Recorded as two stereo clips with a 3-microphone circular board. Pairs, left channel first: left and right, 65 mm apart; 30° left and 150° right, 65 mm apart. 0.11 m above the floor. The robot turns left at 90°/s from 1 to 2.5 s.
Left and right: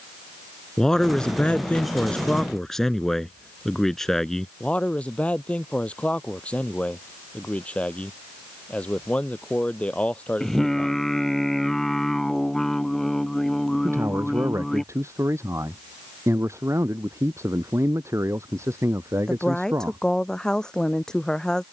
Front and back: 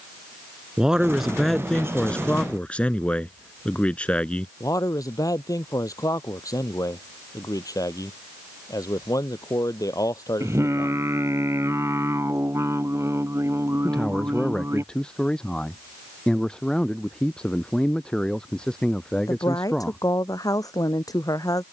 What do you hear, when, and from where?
0.8 s a man speaking: 155° left; by 4.5 s 20° left
4.6 s a man speaking: 20° left
10.4 s singing: 175° left
13.8 s a man speaking: 45° right
19.3 s a woman speaking: 10° left